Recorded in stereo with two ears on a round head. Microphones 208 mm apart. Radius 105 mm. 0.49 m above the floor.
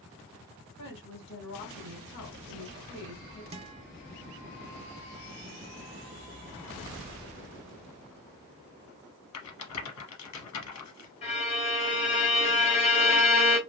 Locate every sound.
0.8 s a woman speaking: 20° left (ahead or behind), 2.5 m
3.5 s a guitar: 25° right (ahead or behind), 0.8 m
9.3 s a rattle: 75° left (ahead or behind), 1.5 m
11.2 s a violin: 30° left (ahead or behind), 2 m